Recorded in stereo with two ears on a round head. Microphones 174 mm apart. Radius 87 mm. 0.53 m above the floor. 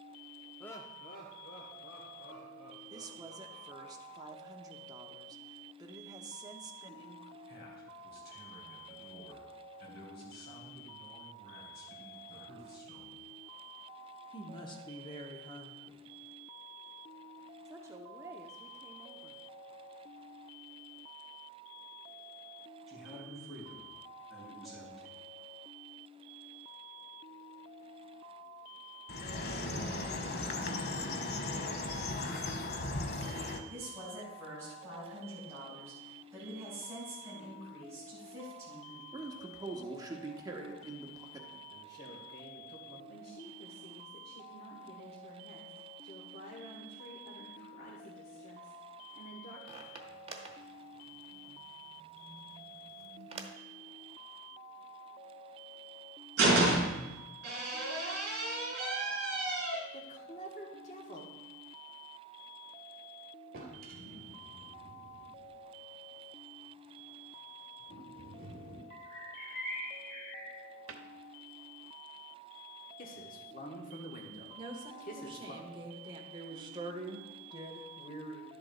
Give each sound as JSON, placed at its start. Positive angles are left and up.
{"t": 0.6, "sound": "laughter", "side_deg": 5, "distance_m": 0.7}
{"t": 2.9, "sound": "a woman speaking", "side_deg": -20, "distance_m": 0.8}
{"t": 7.5, "sound": "a man speaking", "side_deg": 55, "distance_m": 4.0}
{"t": 14.3, "sound": "a woman speaking", "side_deg": 25, "distance_m": 1.2}
{"t": 17.6, "sound": "a woman speaking", "side_deg": -15, "distance_m": 0.8}
{"t": 22.9, "sound": "a man speaking", "side_deg": 0, "distance_m": 6.0}
{"t": 29.1, "sound": "a bird", "side_deg": 55, "distance_m": 0.9}
{"t": 33.7, "sound": "a woman speaking", "side_deg": -15, "distance_m": 3.5}
{"t": 39.1, "sound": "a man speaking", "side_deg": -20, "distance_m": 1.0}
{"t": 41.7, "sound": "a man speaking", "side_deg": 60, "distance_m": 2.5}
{"t": 43.1, "sound": "a woman speaking", "side_deg": 55, "distance_m": 1.7}
{"t": 49.7, "sound": "a squeak", "side_deg": -30, "distance_m": 1.0}
{"t": 56.4, "sound": "a door slam", "side_deg": -55, "distance_m": 4.5}
{"t": 59.9, "sound": "a woman speaking", "side_deg": 40, "distance_m": 1.5}
{"t": 63.5, "sound": "a drawer", "side_deg": -50, "distance_m": 3.0}
{"t": 68.9, "sound": "a bird", "side_deg": 50, "distance_m": 3.0}
{"t": 70.9, "sound": "a cupboard door", "side_deg": -70, "distance_m": 1.0}
{"t": 73.0, "sound": "a man speaking", "side_deg": 45, "distance_m": 1.5}
{"t": 74.6, "sound": "a woman speaking", "side_deg": -25, "distance_m": 1.4}
{"t": 76.3, "sound": "a woman speaking", "side_deg": -25, "distance_m": 1.7}